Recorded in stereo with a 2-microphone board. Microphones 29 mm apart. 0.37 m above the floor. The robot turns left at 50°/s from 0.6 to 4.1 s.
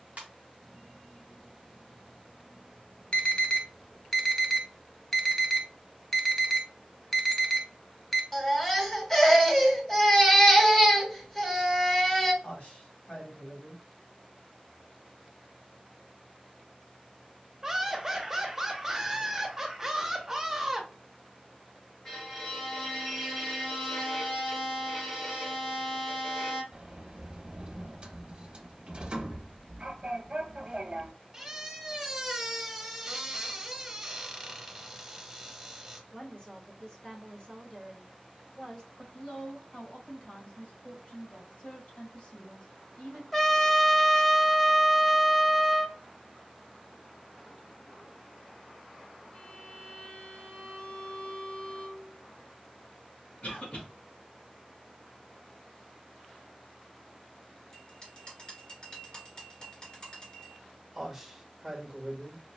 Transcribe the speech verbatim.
One result of this family solidarity was But lo, how oftentimes misfortune doth search and pursue us, even Hush, hiding away.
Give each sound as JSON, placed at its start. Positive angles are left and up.
{"t": 0.2, "sound": "a ringtone", "side_deg": -55, "distance_m": 2.0}
{"t": 3.1, "sound": "an alarm", "side_deg": 40, "distance_m": 0.6}
{"t": 8.3, "sound": "a baby crying", "side_deg": 15, "distance_m": 1.0}
{"t": 12.4, "sound": "a man speaking", "side_deg": 60, "distance_m": 2.5}
{"t": 17.6, "sound": "laughter", "side_deg": -15, "distance_m": 1.0}
{"t": 22.1, "sound": "a violin", "side_deg": 25, "distance_m": 1.6}
{"t": 26.7, "sound": "a sliding door", "side_deg": -30, "distance_m": 0.7}
{"t": 31.3, "sound": "a squeak", "side_deg": -15, "distance_m": 0.7}
{"t": 36.1, "sound": "a woman speaking", "side_deg": 35, "distance_m": 1.2}
{"t": 39.0, "sound": "a woman speaking", "side_deg": 45, "distance_m": 1.9}
{"t": 43.3, "sound": "a trumpet", "side_deg": 10, "distance_m": 0.7}
{"t": 49.3, "sound": "a violin", "side_deg": 55, "distance_m": 2.0}
{"t": 53.4, "sound": "a cough", "side_deg": 45, "distance_m": 3.0}
{"t": 57.7, "sound": "a bell", "side_deg": 30, "distance_m": 1.8}
{"t": 61.0, "sound": "a man speaking", "side_deg": 0, "distance_m": 1.2}